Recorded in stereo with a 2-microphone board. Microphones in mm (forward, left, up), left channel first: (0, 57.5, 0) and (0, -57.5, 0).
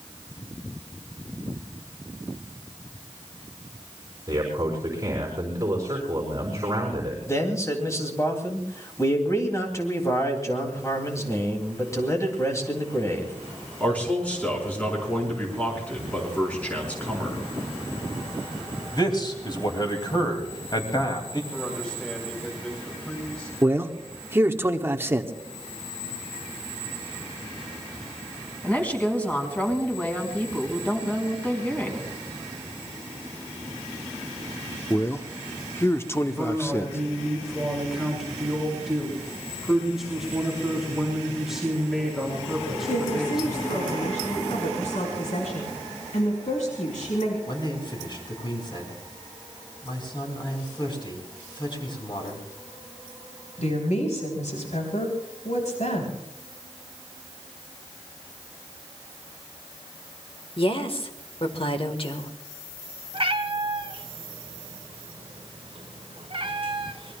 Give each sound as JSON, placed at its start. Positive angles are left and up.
{"t": 4.3, "sound": "a man speaking", "side_deg": -30, "distance_m": 5.0}
{"t": 7.3, "sound": "a man speaking", "side_deg": 25, "distance_m": 3.0}
{"t": 13.8, "sound": "a man speaking", "side_deg": 10, "distance_m": 5.5}
{"t": 18.9, "sound": "a man speaking", "side_deg": 35, "distance_m": 3.0}
{"t": 21.5, "sound": "a man speaking", "side_deg": 15, "distance_m": 8.5}
{"t": 23.6, "sound": "a man speaking", "side_deg": -20, "distance_m": 1.0}
{"t": 28.6, "sound": "a woman speaking", "side_deg": 10, "distance_m": 3.5}
{"t": 34.9, "sound": "a man speaking", "side_deg": 20, "distance_m": 0.7}
{"t": 36.2, "sound": "a man speaking", "side_deg": 0, "distance_m": 4.5}
{"t": 42.9, "sound": "a woman speaking", "side_deg": 75, "distance_m": 4.0}
{"t": 47.5, "sound": "a man speaking", "side_deg": 40, "distance_m": 5.0}
{"t": 53.6, "sound": "a woman speaking", "side_deg": 70, "distance_m": 4.0}
{"t": 60.6, "sound": "a woman speaking", "side_deg": 50, "distance_m": 1.7}
{"t": 63.1, "sound": "a cat meowing", "side_deg": -45, "distance_m": 1.0}